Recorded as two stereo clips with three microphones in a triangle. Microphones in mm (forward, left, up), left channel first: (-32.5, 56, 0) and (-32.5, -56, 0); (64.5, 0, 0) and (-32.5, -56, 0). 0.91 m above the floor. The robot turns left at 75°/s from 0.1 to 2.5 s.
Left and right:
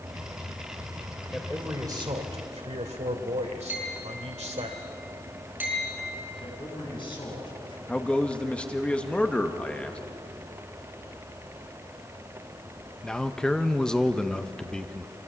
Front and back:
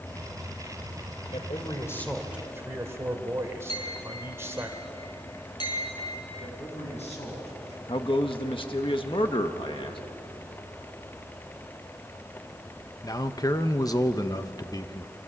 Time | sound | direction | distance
1.3 | a man speaking | 5° left | 3 m
3.7 | a clink | 15° right | 5.5 m
6.4 | a man speaking | 50° left | 7 m
7.9 | a man speaking | 15° left | 1.4 m
13.0 | a man speaking | 15° left | 1.0 m